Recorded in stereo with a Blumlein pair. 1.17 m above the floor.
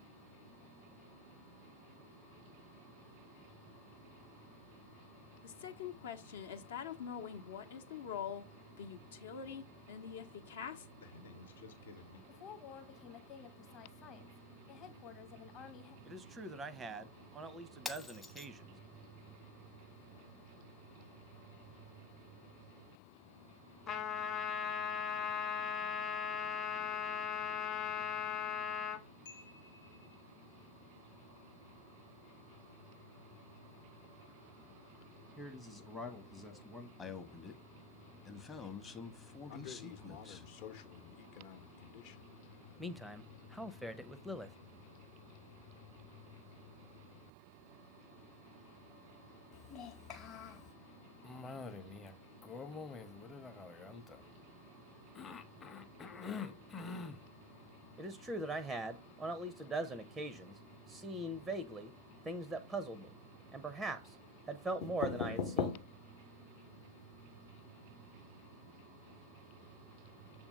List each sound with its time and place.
5.4 s a woman speaking: 60° left, 0.8 m
11.0 s a man speaking: 65° left, 1.0 m
12.3 s a woman speaking: 35° left, 1.1 m
16.1 s a man speaking: 15° right, 0.6 m
17.9 s breaking glass: 15° left, 0.8 m
23.9 s a trumpet: 25° left, 1.2 m
29.2 s a chime: 55° left, 0.8 m
35.4 s a man speaking: 5° left, 0.7 m
37.0 s a man speaking: 20° left, 0.9 m
39.5 s a man speaking: 45° left, 0.9 m
42.8 s a man speaking: straight ahead, 0.6 m
49.5 s a child speaking: 35° left, 1.1 m
51.2 s a cough: 20° left, 0.8 m
58.0 s a man speaking: 10° right, 0.6 m
64.8 s knocking: 50° left, 0.9 m